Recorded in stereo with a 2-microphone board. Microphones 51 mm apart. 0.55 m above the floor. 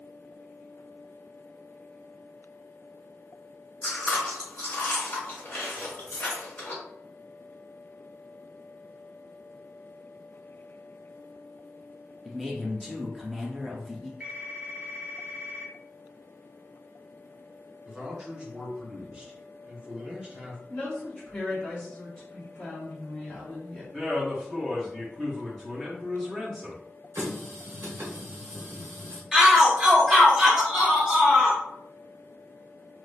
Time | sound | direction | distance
3.8 | chewing | 40° left (ahead or behind) | 1.8 m
5.7 | keys jangling | 10° left (ahead or behind) | 2.0 m
12.2 | a man speaking | centre (ahead or behind) | 0.6 m
14.2 | a phone ringing | 25° right (ahead or behind) | 1.5 m
17.9 | a man speaking | 20° right (ahead or behind) | 0.9 m
20.7 | a woman speaking | 20° left (ahead or behind) | 1.4 m
23.9 | a man speaking | 5° right (ahead or behind) | 0.7 m
27.1 | a running tap | 70° right (ahead or behind) | 1.3 m
29.3 | a shout | 15° right (ahead or behind) | 1.0 m